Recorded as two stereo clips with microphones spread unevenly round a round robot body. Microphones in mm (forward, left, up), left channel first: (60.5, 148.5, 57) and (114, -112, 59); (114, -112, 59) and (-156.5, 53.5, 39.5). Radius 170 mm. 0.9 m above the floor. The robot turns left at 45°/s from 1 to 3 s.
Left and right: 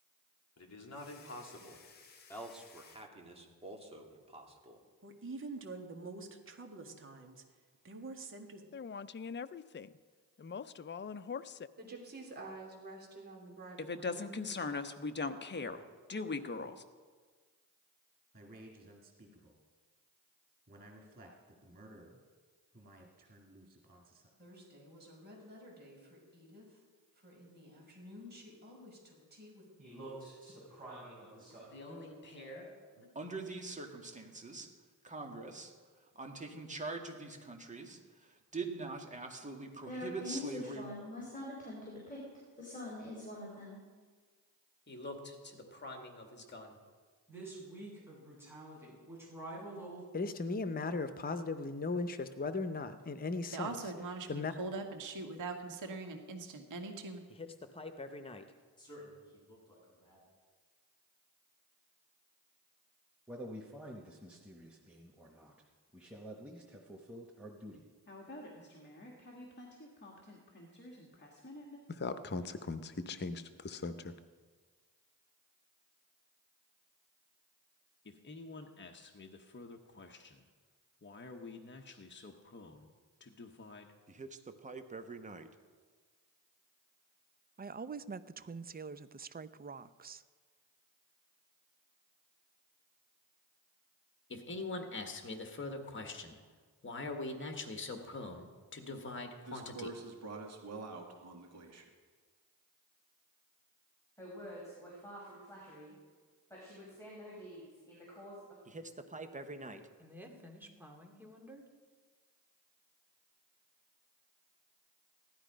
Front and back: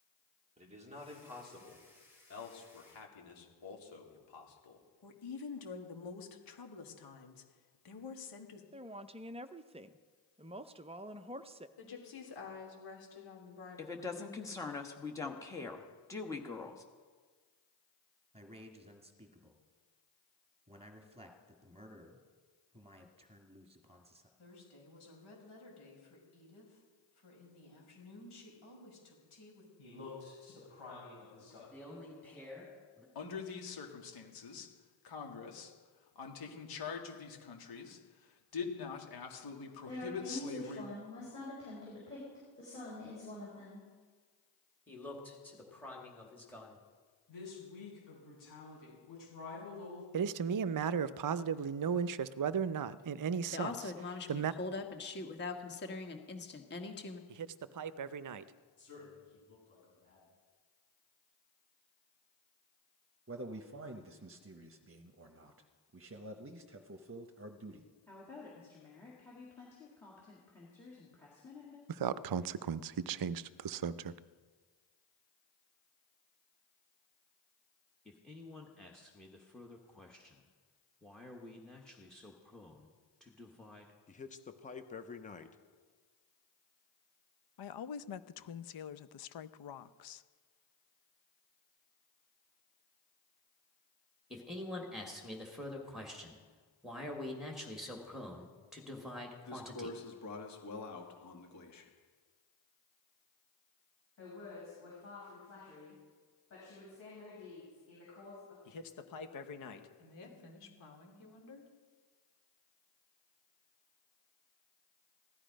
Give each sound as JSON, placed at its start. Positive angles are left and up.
{"t": 0.6, "sound": "a man speaking", "azimuth_deg": 80, "distance_m": 2.5}
{"t": 5.0, "sound": "a woman speaking", "azimuth_deg": -40, "distance_m": 1.9}
{"t": 8.7, "sound": "a woman speaking", "azimuth_deg": 95, "distance_m": 0.5}
{"t": 11.8, "sound": "a woman speaking", "azimuth_deg": -25, "distance_m": 3.5}
{"t": 13.8, "sound": "a woman speaking", "azimuth_deg": 50, "distance_m": 1.1}
{"t": 18.3, "sound": "a man speaking", "azimuth_deg": -140, "distance_m": 2.0}
{"t": 24.4, "sound": "a woman speaking", "azimuth_deg": -25, "distance_m": 6.0}
{"t": 29.8, "sound": "a man speaking", "azimuth_deg": -20, "distance_m": 5.5}
{"t": 31.7, "sound": "a man speaking", "azimuth_deg": 55, "distance_m": 7.0}
{"t": 33.1, "sound": "a man speaking", "azimuth_deg": -15, "distance_m": 2.0}
{"t": 39.9, "sound": "a woman speaking", "azimuth_deg": 40, "distance_m": 4.0}
{"t": 44.9, "sound": "a man speaking", "azimuth_deg": 55, "distance_m": 2.5}
{"t": 47.3, "sound": "a woman speaking", "azimuth_deg": 5, "distance_m": 8.5}
{"t": 50.1, "sound": "a man speaking", "azimuth_deg": 155, "distance_m": 0.5}
{"t": 53.5, "sound": "a woman speaking", "azimuth_deg": -90, "distance_m": 1.6}
{"t": 57.3, "sound": "a man speaking", "azimuth_deg": 170, "distance_m": 0.6}
{"t": 58.8, "sound": "a man speaking", "azimuth_deg": 30, "distance_m": 8.0}
{"t": 63.3, "sound": "a man speaking", "azimuth_deg": -165, "distance_m": 0.9}
{"t": 68.1, "sound": "a woman speaking", "azimuth_deg": 55, "distance_m": 2.0}
{"t": 71.9, "sound": "a man speaking", "azimuth_deg": 155, "distance_m": 0.5}
{"t": 78.0, "sound": "a man speaking", "azimuth_deg": 60, "distance_m": 1.1}
{"t": 84.1, "sound": "a man speaking", "azimuth_deg": -75, "distance_m": 1.0}
{"t": 87.6, "sound": "a woman speaking", "azimuth_deg": -20, "distance_m": 0.7}
{"t": 94.3, "sound": "a man speaking", "azimuth_deg": 60, "distance_m": 1.7}
{"t": 99.4, "sound": "a man speaking", "azimuth_deg": -60, "distance_m": 2.5}
{"t": 104.2, "sound": "a woman speaking", "azimuth_deg": 20, "distance_m": 4.5}
{"t": 108.7, "sound": "a man speaking", "azimuth_deg": -20, "distance_m": 1.3}
{"t": 110.0, "sound": "a woman speaking", "azimuth_deg": 5, "distance_m": 2.5}